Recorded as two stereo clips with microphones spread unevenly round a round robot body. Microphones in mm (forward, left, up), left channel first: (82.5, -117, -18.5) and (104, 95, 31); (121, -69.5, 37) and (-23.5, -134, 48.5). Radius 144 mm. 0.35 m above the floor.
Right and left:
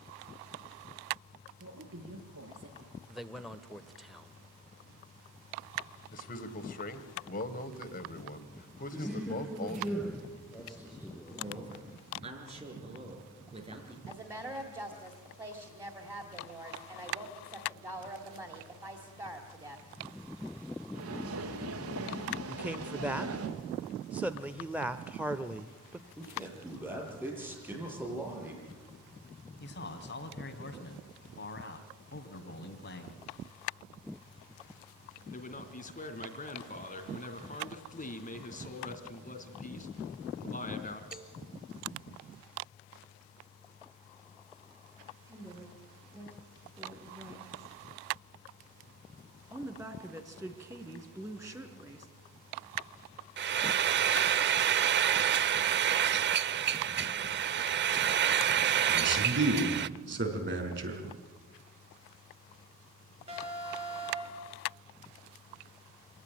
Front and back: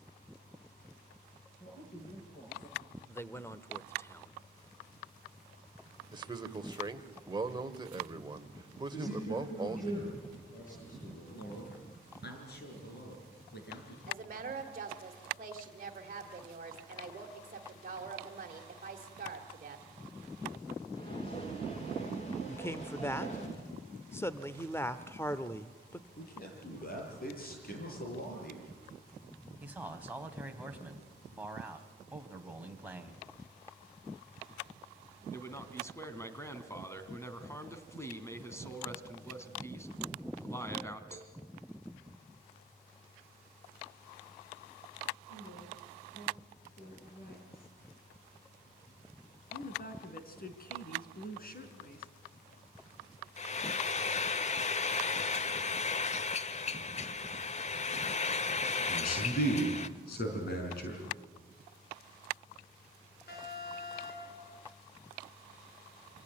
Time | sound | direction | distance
1.6 | a woman speaking | 70° left | 7.5 m
3.1 | a man speaking | 30° right | 1.5 m
6.1 | a man speaking | 95° right | 1.7 m
8.9 | a man speaking | 5° right | 8 m
11.3 | a man speaking | 25° left | 6 m
14.1 | a woman speaking | 165° left | 1.7 m
20.9 | footsteps | 100° left | 2.5 m
22.5 | a man speaking | 20° right | 0.9 m
26.2 | a man speaking | 5° left | 8 m
29.6 | a man speaking | 75° right | 2.5 m
35.3 | a man speaking | 50° right | 3 m
41.1 | a cowbell | 50° right | 4.5 m
45.2 | a woman speaking | 5° left | 8 m
49.5 | a woman speaking | 5° left | 3.5 m
53.4 | frying | 45° left | 0.5 m
58.9 | a man speaking | 50° left | 5 m
63.3 | an alarm | 20° left | 7 m